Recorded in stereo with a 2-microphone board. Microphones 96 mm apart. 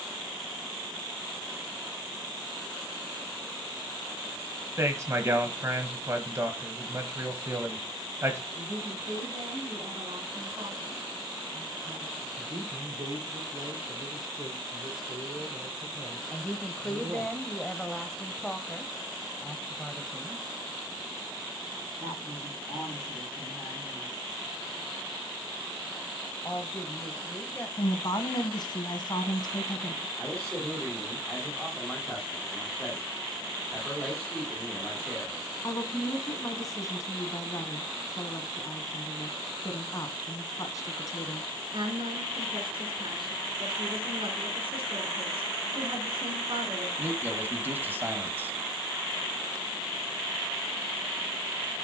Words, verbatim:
Thanks, my gallant friend, replied the doctor, with much real feeling. I t- Did you say to them you everlasting Father? If we can go to this life and live straight and live stay there life to come. And he can clear them, you everlasting talker, asked the barbican. That means honestly from my nose. All good misery that from the bottom of the sea I saw him take up it. I was sitting reading, as is often my custom, in my study. Pepper lay sleeping near my chair. I will communicate my decision to you by letter, interrupted Alexander, getting up when he clutched at the table. Amnon confessed his passion, that he was in love with a sister of his, who had the same father. Lydia was reduced to silence.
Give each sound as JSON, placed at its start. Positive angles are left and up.
{"t": 4.8, "sound": "a man speaking", "side_deg": -30, "distance_m": 1.3}
{"t": 8.5, "sound": "a woman speaking", "side_deg": -60, "distance_m": 3.0}
{"t": 12.4, "sound": "a man speaking", "side_deg": -45, "distance_m": 5.5}
{"t": 16.3, "sound": "a woman speaking", "side_deg": 5, "distance_m": 0.9}
{"t": 22.0, "sound": "a woman speaking", "side_deg": -45, "distance_m": 6.0}
{"t": 26.4, "sound": "a woman speaking", "side_deg": 25, "distance_m": 1.2}
{"t": 27.8, "sound": "a woman speaking", "side_deg": 50, "distance_m": 1.7}
{"t": 30.2, "sound": "a man speaking", "side_deg": 0, "distance_m": 8.0}
{"t": 35.6, "sound": "a woman speaking", "side_deg": 40, "distance_m": 2.0}
{"t": 41.7, "sound": "a woman speaking", "side_deg": -65, "distance_m": 3.5}
{"t": 47.0, "sound": "a man speaking", "side_deg": -20, "distance_m": 1.9}